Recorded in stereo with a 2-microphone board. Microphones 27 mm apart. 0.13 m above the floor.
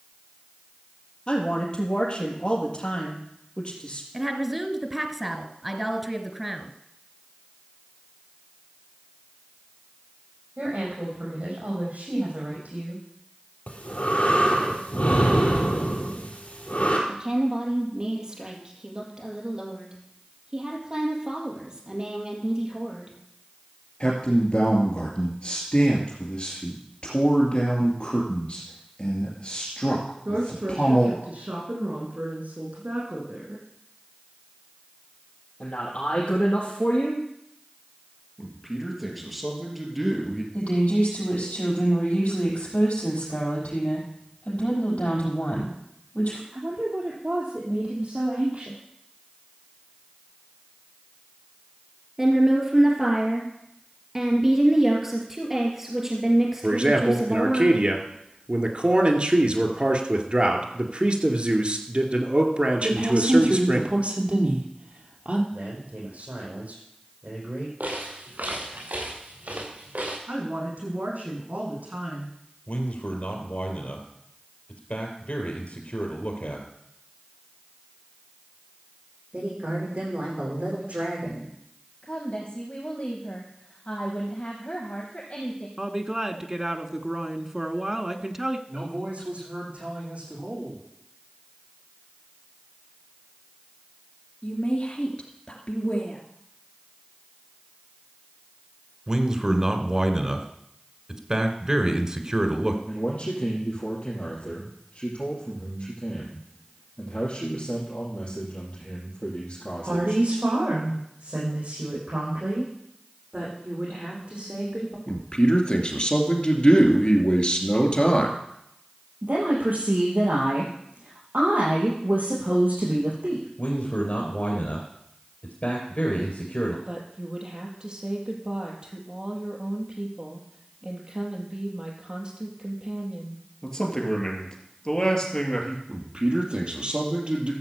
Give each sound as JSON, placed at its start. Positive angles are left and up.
{"t": 1.3, "sound": "a woman speaking", "side_deg": 45, "distance_m": 3.5}
{"t": 4.1, "sound": "a woman speaking", "side_deg": -5, "distance_m": 1.1}
{"t": 10.6, "sound": "a woman speaking", "side_deg": -70, "distance_m": 5.5}
{"t": 13.7, "sound": "breathing", "side_deg": 65, "distance_m": 3.5}
{"t": 17.1, "sound": "a woman speaking", "side_deg": -30, "distance_m": 4.0}
{"t": 24.0, "sound": "a man speaking", "side_deg": 45, "distance_m": 2.5}
{"t": 30.2, "sound": "a woman speaking", "side_deg": -75, "distance_m": 5.0}
{"t": 35.6, "sound": "a man speaking", "side_deg": 45, "distance_m": 4.0}
{"t": 38.4, "sound": "a man speaking", "side_deg": 0, "distance_m": 3.0}
{"t": 40.5, "sound": "a woman speaking", "side_deg": 60, "distance_m": 5.0}
{"t": 46.5, "sound": "a woman speaking", "side_deg": -55, "distance_m": 3.5}
{"t": 52.2, "sound": "a woman speaking", "side_deg": -15, "distance_m": 2.5}
{"t": 56.6, "sound": "a man speaking", "side_deg": -45, "distance_m": 2.0}
{"t": 62.8, "sound": "a woman speaking", "side_deg": -50, "distance_m": 3.0}
{"t": 65.5, "sound": "a man speaking", "side_deg": -65, "distance_m": 5.5}
{"t": 67.8, "sound": "footsteps", "side_deg": -90, "distance_m": 6.0}
{"t": 70.3, "sound": "a woman speaking", "side_deg": -75, "distance_m": 7.0}
{"t": 72.7, "sound": "a man speaking", "side_deg": 65, "distance_m": 3.0}
{"t": 79.3, "sound": "a woman speaking", "side_deg": -60, "distance_m": 8.0}
{"t": 82.0, "sound": "a woman speaking", "side_deg": 50, "distance_m": 5.0}
{"t": 85.8, "sound": "a woman speaking", "side_deg": -15, "distance_m": 1.0}
{"t": 88.7, "sound": "a man speaking", "side_deg": -50, "distance_m": 6.5}
{"t": 94.4, "sound": "a woman speaking", "side_deg": 50, "distance_m": 2.5}
{"t": 99.1, "sound": "a man speaking", "side_deg": -25, "distance_m": 1.6}
{"t": 102.9, "sound": "a man speaking", "side_deg": 50, "distance_m": 4.5}
{"t": 109.8, "sound": "a woman speaking", "side_deg": -65, "distance_m": 6.5}
{"t": 113.3, "sound": "a woman speaking", "side_deg": -45, "distance_m": 6.5}
{"t": 115.1, "sound": "a man speaking", "side_deg": 45, "distance_m": 2.5}
{"t": 119.2, "sound": "a woman speaking", "side_deg": -80, "distance_m": 9.0}
{"t": 123.6, "sound": "a man speaking", "side_deg": 60, "distance_m": 2.5}
{"t": 126.9, "sound": "a woman speaking", "side_deg": -30, "distance_m": 3.5}
{"t": 133.6, "sound": "a man speaking", "side_deg": 30, "distance_m": 3.0}
{"t": 135.9, "sound": "a man speaking", "side_deg": -40, "distance_m": 3.5}